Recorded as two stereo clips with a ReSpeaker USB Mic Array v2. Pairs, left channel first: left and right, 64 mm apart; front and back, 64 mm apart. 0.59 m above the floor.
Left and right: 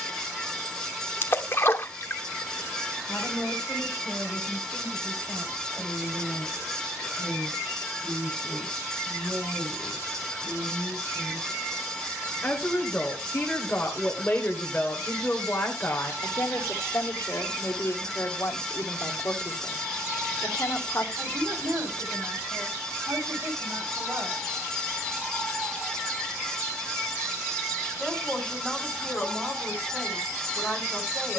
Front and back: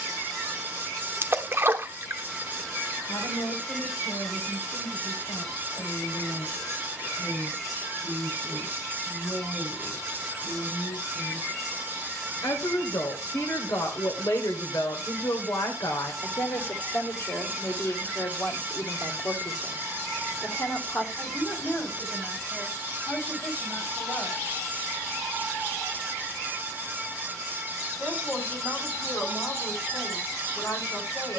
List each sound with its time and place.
1.2 s a splash: 135° left, 1.0 m
3.1 s a woman speaking: 5° left, 2.5 m
5.7 s a woman speaking: 5° right, 7.5 m
12.4 s a woman speaking: 15° left, 1.8 m
16.2 s a woman speaking: 40° left, 2.5 m
21.2 s a woman speaking: 50° right, 4.5 m
28.0 s a woman speaking: 10° right, 5 m